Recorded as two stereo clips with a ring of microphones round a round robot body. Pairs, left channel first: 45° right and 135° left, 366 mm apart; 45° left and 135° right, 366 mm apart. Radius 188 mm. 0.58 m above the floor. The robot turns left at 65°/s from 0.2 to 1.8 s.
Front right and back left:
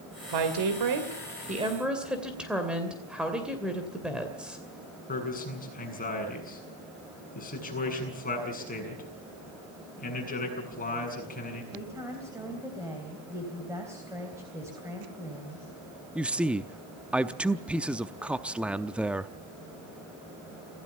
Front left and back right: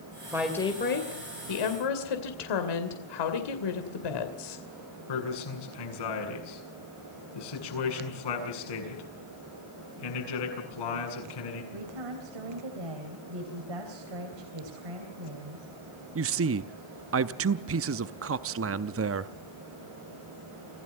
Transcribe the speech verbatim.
By daybreak, the Emperors had determined how to get rid of the beds. Ferguson's anxieties. The situation flatly stated. Energetic replies of Kennedy. Three times during the day, did he thus stretch his cramped limbs? You see, I've two pieces of copse land there.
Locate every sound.
0.3 s a woman speaking: 145° left, 2.5 m; by 4.6 s 50° left, 2.5 m
5.1 s a man speaking: 25° left, 7 m
11.7 s a woman speaking: 140° right, 3 m
16.1 s a man speaking: 140° right, 0.6 m